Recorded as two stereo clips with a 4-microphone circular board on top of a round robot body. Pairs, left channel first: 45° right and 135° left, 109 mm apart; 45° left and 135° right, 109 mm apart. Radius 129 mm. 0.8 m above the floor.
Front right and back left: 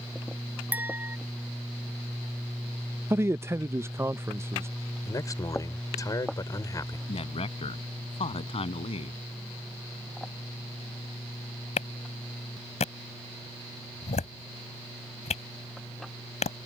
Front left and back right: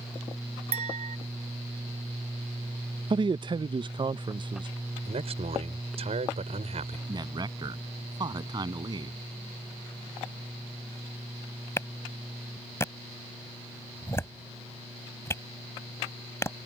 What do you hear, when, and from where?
0.7 s a clink: 150° right
3.1 s a man speaking: 165° right
5.0 s a man speaking: 105° right
7.1 s a man speaking: 80° right
11.8 s a clap: 25° right